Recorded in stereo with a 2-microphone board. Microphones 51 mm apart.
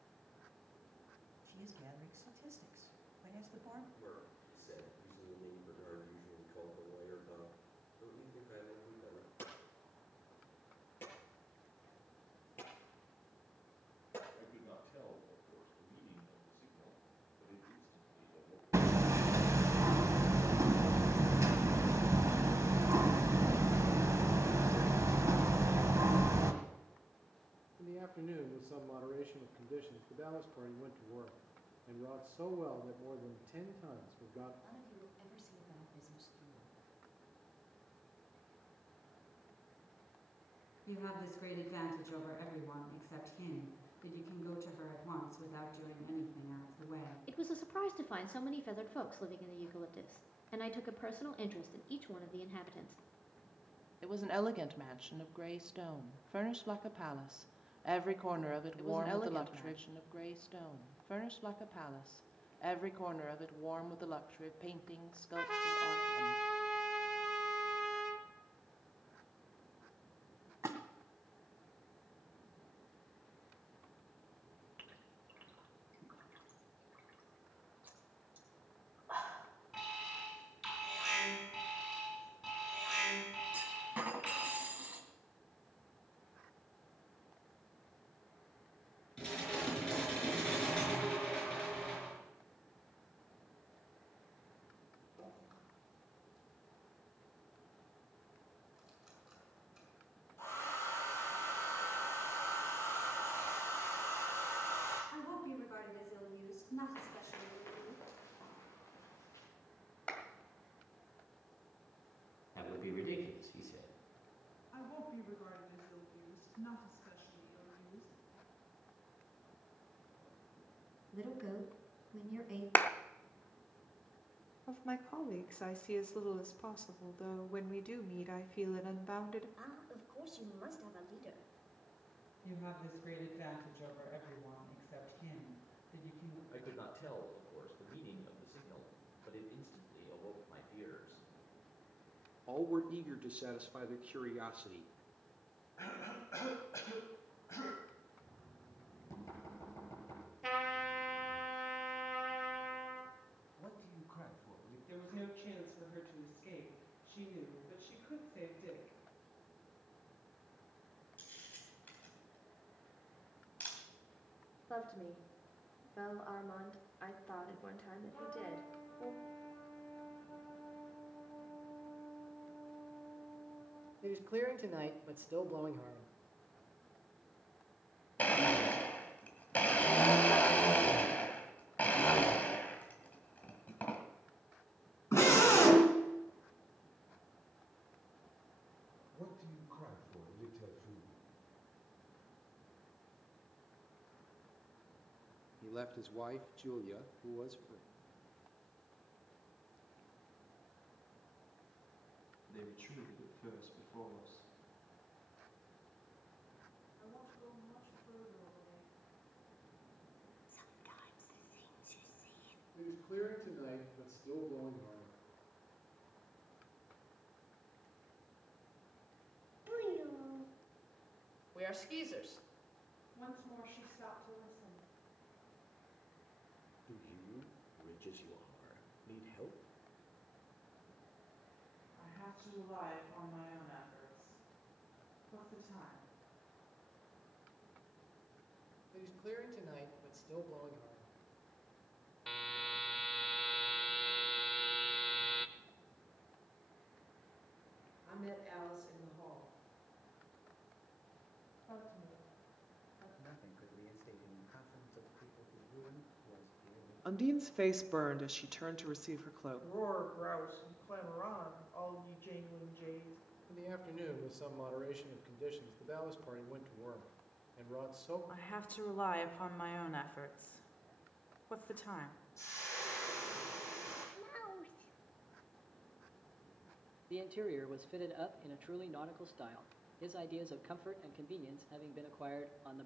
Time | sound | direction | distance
1.4 | a man speaking | 70° right (ahead or behind) | 2.5 m
4.0 | a man speaking | 50° left (ahead or behind) | 7 m
9.4 | hammering | 50° left (ahead or behind) | 5.5 m
14.4 | a man speaking | 45° left (ahead or behind) | 7 m
18.7 | hammering | 85° right | 1.7 m
27.8 | a man speaking | 30° right (ahead or behind) | 1.1 m
34.6 | a woman speaking | 5° right (ahead or behind) | 3.5 m
40.9 | a woman speaking | 75° left (ahead or behind) | 4.5 m
47.3 | a woman speaking | 30° left (ahead or behind) | 0.9 m
54.0 | a woman speaking | 15° right (ahead or behind) | 0.8 m
58.8 | a woman speaking | 20° left (ahead or behind) | 0.8 m
65.3 | a trumpet | 15° right (ahead or behind) | 1.3 m
70.6 | a splash | 65° right (ahead or behind) | 1.9 m
74.8 | a gasp | 30° right (ahead or behind) | 3 m
79.7 | an alarm | centre (ahead or behind) | 9 m
83.5 | a clunk | 30° right (ahead or behind) | 2 m
89.2 | dishes clattering | 15° left (ahead or behind) | 5.5 m
95.2 | dripping | 10° right (ahead or behind) | 6.5 m
100.4 | a hair dryer | 55° left (ahead or behind) | 3.5 m
105.1 | a woman speaking | 80° left | 5.5 m
107.0 | running footsteps | 45° left (ahead or behind) | 5 m
110.1 | a clap | 25° left (ahead or behind) | 2.5 m
112.5 | a man speaking | 80° left | 4 m
114.7 | a woman speaking | 55° left (ahead or behind) | 6.5 m
121.1 | a woman speaking | 10° right (ahead or behind) | 4 m
122.8 | a clap | 40° left (ahead or behind) | 0.8 m
124.7 | a woman speaking | 25° left (ahead or behind) | 0.9 m
129.6 | a woman speaking | 5° right (ahead or behind) | 2.5 m
132.4 | a woman speaking | 60° left (ahead or behind) | 7 m
136.5 | a man speaking | 55° left (ahead or behind) | 2 m
142.5 | a man speaking | 25° right (ahead or behind) | 1.2 m
145.8 | a cough | 70° left (ahead or behind) | 3.5 m
148.2 | knocking | 85° left | 6.5 m
150.4 | a trumpet | 5° right (ahead or behind) | 4 m
153.6 | a man speaking | 35° left (ahead or behind) | 2.5 m
154.9 | a woman speaking | 35° left (ahead or behind) | 9.5 m
161.2 | a camera shutter | 30° left (ahead or behind) | 3.5 m
164.7 | a woman speaking | 25° left (ahead or behind) | 1.5 m
168.1 | a trumpet | 40° left (ahead or behind) | 7 m
174.0 | a man speaking | 45° right (ahead or behind) | 1.4 m
178.2 | a blender | 35° left (ahead or behind) | 1.6 m
185.1 | a scream | 60° left (ahead or behind) | 4.5 m
189.1 | a man speaking | centre (ahead or behind) | 2.5 m
195.6 | a man speaking | 10° left (ahead or behind) | 0.7 m
202.5 | a man speaking | 35° left (ahead or behind) | 4.5 m
207.0 | a woman speaking | 50° left (ahead or behind) | 7.5 m
210.5 | whispering | 40° left (ahead or behind) | 0.8 m
212.7 | a man speaking | 70° left (ahead or behind) | 6 m
219.7 | a child speaking | 40° right (ahead or behind) | 2 m
221.6 | a woman speaking | 5° right (ahead or behind) | 2.5 m
223.2 | a woman speaking | 40° left (ahead or behind) | 8 m
226.9 | a man speaking | 50° left (ahead or behind) | 1.5 m
231.9 | a woman speaking | 25° left (ahead or behind) | 8 m
238.9 | a man speaking | centre (ahead or behind) | 2.5 m
242.3 | a buzzer | 5° left (ahead or behind) | 0.8 m
248.1 | a woman speaking | 5° right (ahead or behind) | 8.5 m
251.7 | a woman speaking | 50° left (ahead or behind) | 4 m
253.2 | a man speaking | 60° left (ahead or behind) | 2.5 m
257.1 | a woman speaking | 10° right (ahead or behind) | 0.8 m
259.6 | a woman speaking | 45° left (ahead or behind) | 3 m
263.5 | a man speaking | 5° right (ahead or behind) | 2 m
268.3 | a woman speaking | 35° left (ahead or behind) | 1.1 m
272.4 | frying | 65° left (ahead or behind) | 7 m
274.1 | a child speaking | 30° left (ahead or behind) | 1.0 m
277.1 | a man speaking | 30° right (ahead or behind) | 0.9 m